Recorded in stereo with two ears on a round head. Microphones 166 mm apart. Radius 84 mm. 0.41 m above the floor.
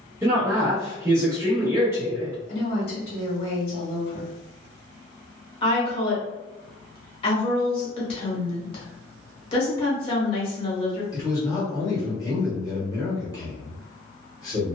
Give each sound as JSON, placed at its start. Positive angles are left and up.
{"t": 0.2, "sound": "a woman speaking", "side_deg": -15, "distance_m": 1.0}
{"t": 2.5, "sound": "a woman speaking", "side_deg": 30, "distance_m": 1.0}
{"t": 5.6, "sound": "a woman speaking", "side_deg": 30, "distance_m": 0.9}
{"t": 11.1, "sound": "a man speaking", "side_deg": 20, "distance_m": 1.1}